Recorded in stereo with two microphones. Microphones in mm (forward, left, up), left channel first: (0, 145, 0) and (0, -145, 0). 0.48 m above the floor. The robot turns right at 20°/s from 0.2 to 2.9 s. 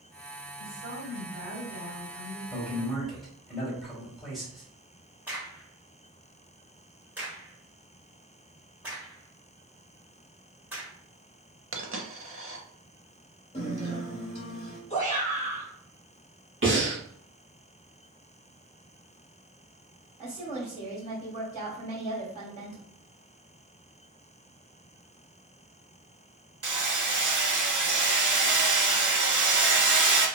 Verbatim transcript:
Bogan Market, and other public places. A similar series might be worked out for many other fundamental.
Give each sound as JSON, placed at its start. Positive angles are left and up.
{"t": 0.6, "sound": "a woman speaking", "azimuth_deg": -50, "distance_m": 1.4}
{"t": 2.5, "sound": "a man speaking", "side_deg": -5, "distance_m": 1.5}
{"t": 5.3, "sound": "a crack", "side_deg": -5, "distance_m": 1.2}
{"t": 11.7, "sound": "a dropped coin", "side_deg": -45, "distance_m": 0.5}
{"t": 13.5, "sound": "a guitar", "side_deg": 20, "distance_m": 1.2}
{"t": 14.9, "sound": "a shout", "side_deg": 20, "distance_m": 1.3}
{"t": 16.6, "sound": "breathing", "side_deg": -40, "distance_m": 1.1}
{"t": 20.2, "sound": "a woman speaking", "side_deg": 10, "distance_m": 1.4}
{"t": 26.6, "sound": "hammering", "side_deg": -75, "distance_m": 0.7}